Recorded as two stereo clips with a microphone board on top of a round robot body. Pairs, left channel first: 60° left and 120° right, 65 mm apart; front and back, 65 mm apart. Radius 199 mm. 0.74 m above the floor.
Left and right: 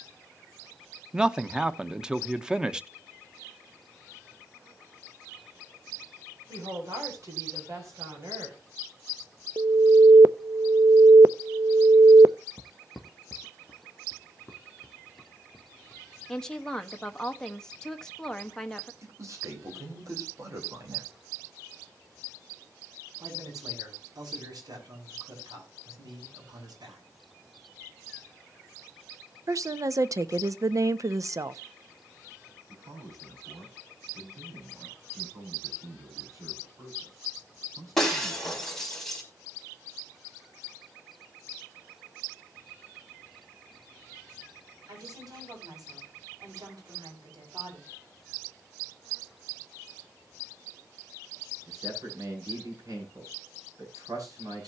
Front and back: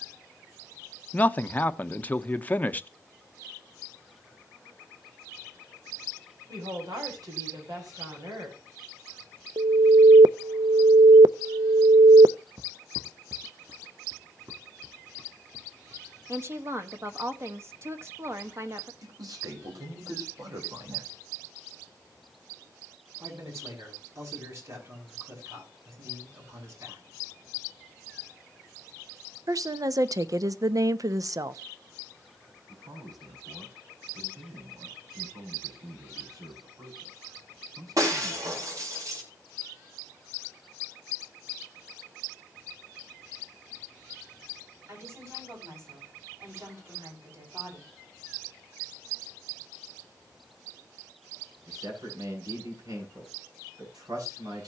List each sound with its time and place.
1.1 s a man speaking: 50° right, 1.1 m
6.5 s a woman speaking: 160° right, 7 m
9.6 s an alarm: 170° right, 0.5 m
12.6 s footsteps: 150° left, 1.9 m; by 16.0 s 130° left, 3.5 m
16.3 s a woman speaking: 140° left, 1.5 m
19.0 s a man speaking: 160° right, 4.5 m
23.2 s a man speaking: 140° right, 6 m
29.5 s a woman speaking: 150° right, 0.8 m
32.7 s a man speaking: 155° right, 6.5 m
38.0 s breaking glass: 145° left, 3.5 m
44.9 s a woman speaking: 135° right, 6.5 m
51.7 s a man speaking: 155° right, 7.5 m